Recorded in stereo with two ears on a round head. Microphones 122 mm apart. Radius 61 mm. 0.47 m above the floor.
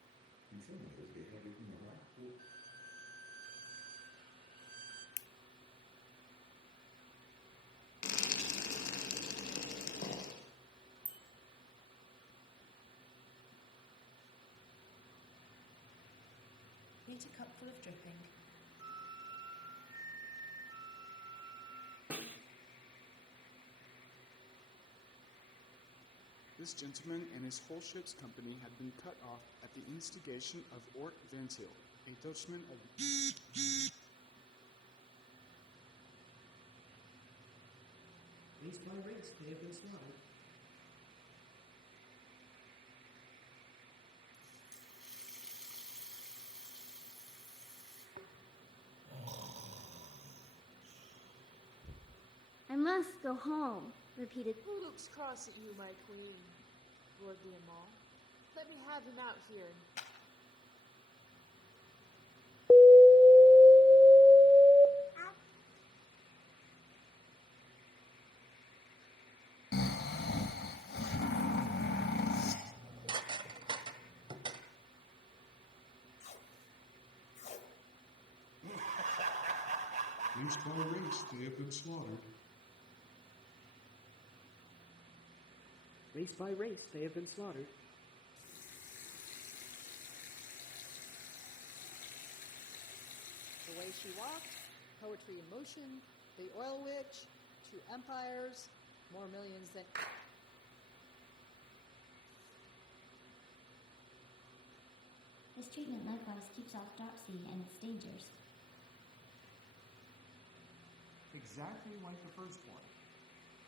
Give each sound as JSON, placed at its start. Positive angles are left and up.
{"t": 0.5, "sound": "a man speaking", "side_deg": -80, "distance_m": 8.5}
{"t": 2.4, "sound": "a violin", "side_deg": -65, "distance_m": 2.5}
{"t": 5.2, "sound": "a finger snap", "side_deg": 25, "distance_m": 0.5}
{"t": 8.0, "sound": "frying", "side_deg": 65, "distance_m": 6.0}
{"t": 11.1, "sound": "a bicycle bell", "side_deg": -15, "distance_m": 3.0}
{"t": 17.1, "sound": "a woman speaking", "side_deg": 70, "distance_m": 2.5}
{"t": 18.8, "sound": "a flute", "side_deg": -25, "distance_m": 1.5}
{"t": 22.1, "sound": "a snare drum", "side_deg": -10, "distance_m": 1.5}
{"t": 26.6, "sound": "a man speaking", "side_deg": 30, "distance_m": 1.2}
{"t": 33.0, "sound": "a phone buzzing", "side_deg": -45, "distance_m": 0.6}
{"t": 38.6, "sound": "a man speaking", "side_deg": -65, "distance_m": 4.0}
{"t": 44.3, "sound": "a running tap", "side_deg": -5, "distance_m": 3.0}
{"t": 48.2, "sound": "snoring", "side_deg": -50, "distance_m": 1.7}
{"t": 52.7, "sound": "a woman speaking", "side_deg": 0, "distance_m": 0.8}
{"t": 54.6, "sound": "a woman speaking", "side_deg": -30, "distance_m": 1.3}
{"t": 60.0, "sound": "a clap", "side_deg": 60, "distance_m": 2.5}
{"t": 62.7, "sound": "an alarm", "side_deg": -10, "distance_m": 0.8}
{"t": 65.2, "sound": "a child speaking", "side_deg": 20, "distance_m": 0.6}
{"t": 69.7, "sound": "snoring", "side_deg": 85, "distance_m": 3.5}
{"t": 72.7, "sound": "dishes clattering", "side_deg": -35, "distance_m": 1.5}
{"t": 76.2, "sound": "tape being pulled", "side_deg": 55, "distance_m": 2.5}
{"t": 78.6, "sound": "laughter", "side_deg": -55, "distance_m": 1.5}
{"t": 80.3, "sound": "a man speaking", "side_deg": 55, "distance_m": 4.5}
{"t": 86.1, "sound": "a man speaking", "side_deg": 15, "distance_m": 1.0}
{"t": 88.4, "sound": "a running tap", "side_deg": 65, "distance_m": 6.0}
{"t": 93.7, "sound": "a woman speaking", "side_deg": 30, "distance_m": 1.0}
{"t": 100.0, "sound": "a clap", "side_deg": -80, "distance_m": 3.5}
{"t": 105.6, "sound": "a woman speaking", "side_deg": 40, "distance_m": 3.0}
{"t": 111.3, "sound": "a man speaking", "side_deg": -25, "distance_m": 3.5}